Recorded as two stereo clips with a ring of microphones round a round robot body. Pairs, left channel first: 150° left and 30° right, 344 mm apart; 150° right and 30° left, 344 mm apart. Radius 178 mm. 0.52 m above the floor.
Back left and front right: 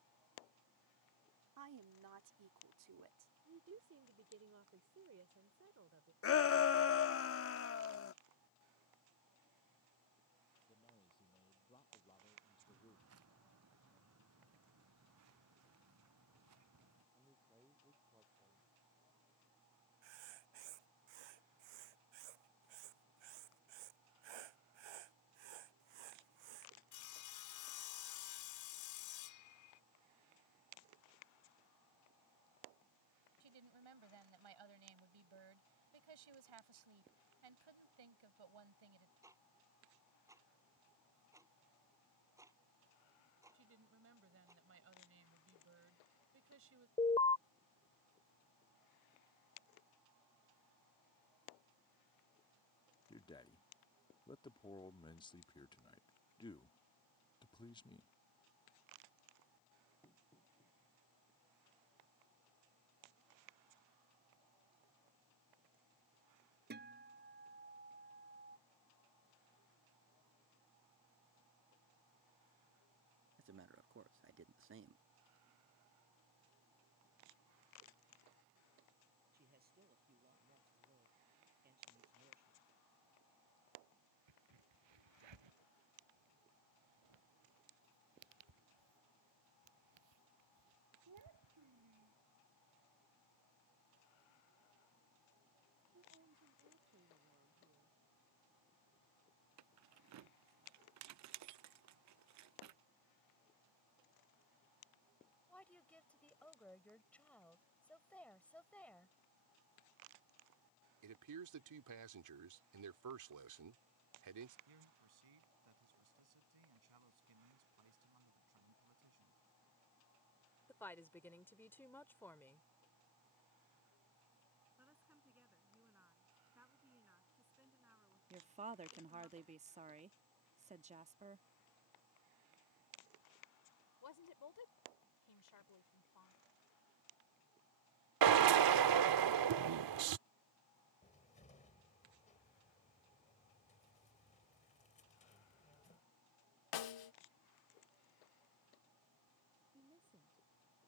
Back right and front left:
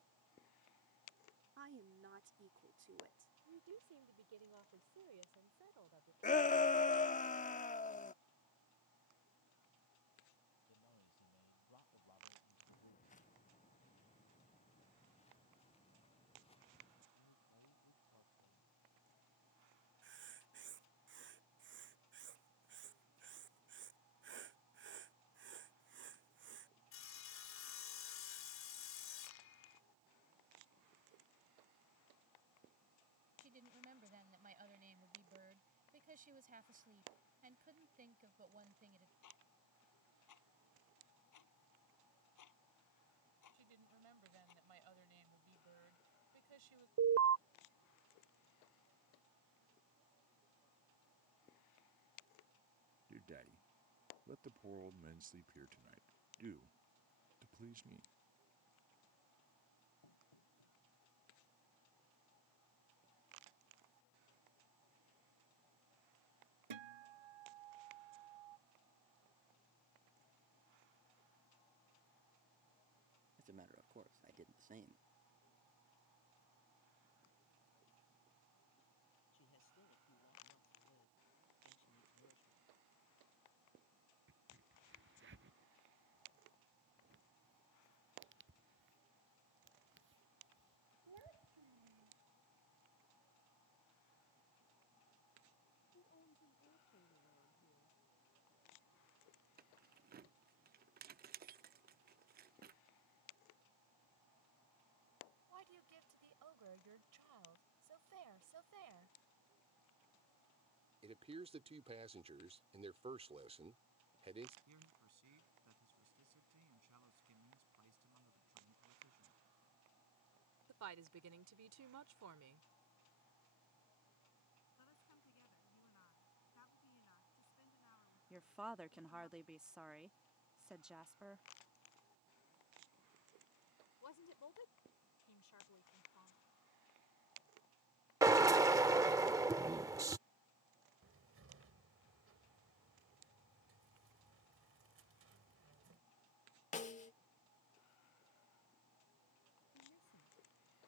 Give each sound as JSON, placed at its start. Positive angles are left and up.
{"t": 1.6, "sound": "a woman speaking", "azimuth_deg": -20}
{"t": 3.5, "sound": "a woman speaking", "azimuth_deg": 20}
{"t": 6.2, "sound": "a shout", "azimuth_deg": 155}
{"t": 10.7, "sound": "a man speaking", "azimuth_deg": -135}
{"t": 12.7, "sound": "footsteps", "azimuth_deg": -80}
{"t": 17.1, "sound": "a man speaking", "azimuth_deg": -115}
{"t": 20.0, "sound": "writing", "azimuth_deg": -30}
{"t": 26.9, "sound": "sawing", "azimuth_deg": 165}
{"t": 33.4, "sound": "a woman speaking", "azimuth_deg": -35}
{"t": 39.2, "sound": "ticking", "azimuth_deg": -110}
{"t": 43.5, "sound": "a woman speaking", "azimuth_deg": 20}
{"t": 47.0, "sound": "an alarm", "azimuth_deg": 75}
{"t": 53.1, "sound": "a man speaking", "azimuth_deg": 80}
{"t": 60.0, "sound": "knocking", "azimuth_deg": -130}
{"t": 66.7, "sound": "a guitar", "azimuth_deg": 35}
{"t": 73.4, "sound": "a man speaking", "azimuth_deg": -20}
{"t": 79.3, "sound": "a man speaking", "azimuth_deg": -95}
{"t": 84.3, "sound": "a crack", "azimuth_deg": -30}
{"t": 91.1, "sound": "a child speaking", "azimuth_deg": 10}
{"t": 95.9, "sound": "a woman speaking", "azimuth_deg": -90}
{"t": 99.6, "sound": "keys jangling", "azimuth_deg": -25}
{"t": 105.5, "sound": "a woman speaking", "azimuth_deg": 65}
{"t": 111.0, "sound": "a man speaking", "azimuth_deg": -40}
{"t": 114.7, "sound": "a man speaking", "azimuth_deg": -15}
{"t": 120.7, "sound": "a woman speaking", "azimuth_deg": 65}
{"t": 124.8, "sound": "a woman speaking", "azimuth_deg": -115}
{"t": 128.3, "sound": "a woman speaking", "azimuth_deg": -55}
{"t": 134.0, "sound": "a woman speaking", "azimuth_deg": 175}
{"t": 138.2, "sound": "a drill", "azimuth_deg": -50}
{"t": 141.0, "sound": "a cupboard door", "azimuth_deg": 80}
{"t": 146.7, "sound": "a snare drum", "azimuth_deg": 140}
{"t": 149.7, "sound": "a woman speaking", "azimuth_deg": -105}